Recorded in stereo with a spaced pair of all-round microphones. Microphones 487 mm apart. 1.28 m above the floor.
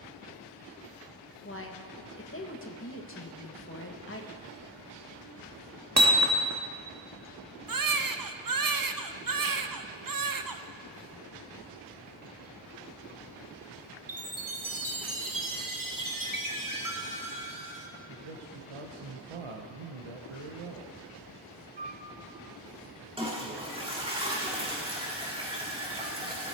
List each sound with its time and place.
1.4 s a woman speaking: 25° left (ahead or behind), 1.4 m
6.0 s hammering: 35° right (ahead or behind), 0.8 m
7.7 s a baby crying: 45° right (ahead or behind), 0.6 m
14.1 s a chime: 45° right (ahead or behind), 1.1 m
18.1 s a man speaking: 90° right, 0.9 m
21.8 s a flute: 60° right (ahead or behind), 1.0 m
23.2 s a toilet flushing: 10° right (ahead or behind), 1.9 m